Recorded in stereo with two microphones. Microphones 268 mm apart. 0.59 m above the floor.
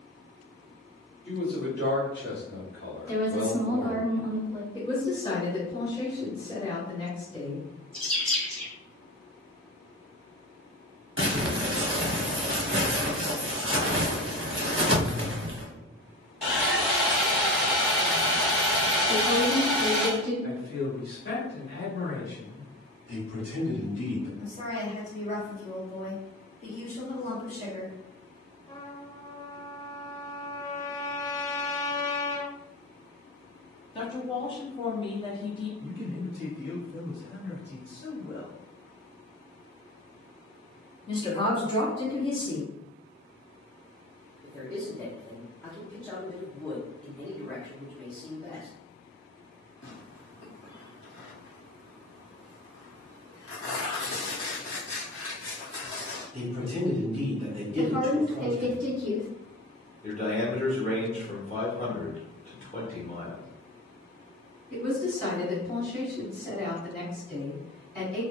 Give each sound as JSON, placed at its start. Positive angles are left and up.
{"t": 1.2, "sound": "a man speaking", "side_deg": 40, "distance_m": 1.4}
{"t": 3.1, "sound": "a woman speaking", "side_deg": 15, "distance_m": 1.6}
{"t": 4.7, "sound": "a woman speaking", "side_deg": 20, "distance_m": 1.2}
{"t": 7.9, "sound": "a bird", "side_deg": 5, "distance_m": 0.7}
{"t": 11.2, "sound": "crumpling", "side_deg": -50, "distance_m": 0.6}
{"t": 16.4, "sound": "sawing", "side_deg": -5, "distance_m": 0.9}
{"t": 19.1, "sound": "a woman speaking", "side_deg": -25, "distance_m": 1.5}
{"t": 20.4, "sound": "a man speaking", "side_deg": 40, "distance_m": 1.2}
{"t": 23.1, "sound": "a man speaking", "side_deg": 55, "distance_m": 1.5}
{"t": 24.4, "sound": "a woman speaking", "side_deg": 25, "distance_m": 1.0}
{"t": 28.7, "sound": "a trumpet", "side_deg": 15, "distance_m": 0.5}
{"t": 34.0, "sound": "a woman speaking", "side_deg": 20, "distance_m": 0.6}
{"t": 35.8, "sound": "a man speaking", "side_deg": 40, "distance_m": 1.4}
{"t": 41.1, "sound": "a woman speaking", "side_deg": 20, "distance_m": 0.5}
{"t": 44.4, "sound": "a man speaking", "side_deg": 5, "distance_m": 0.7}
{"t": 49.8, "sound": "tearing paper", "side_deg": 50, "distance_m": 0.9}
{"t": 56.3, "sound": "a man speaking", "side_deg": -25, "distance_m": 0.7}
{"t": 57.8, "sound": "a woman speaking", "side_deg": -30, "distance_m": 0.6}
{"t": 60.0, "sound": "a man speaking", "side_deg": 30, "distance_m": 1.1}
{"t": 64.7, "sound": "a woman speaking", "side_deg": 5, "distance_m": 1.6}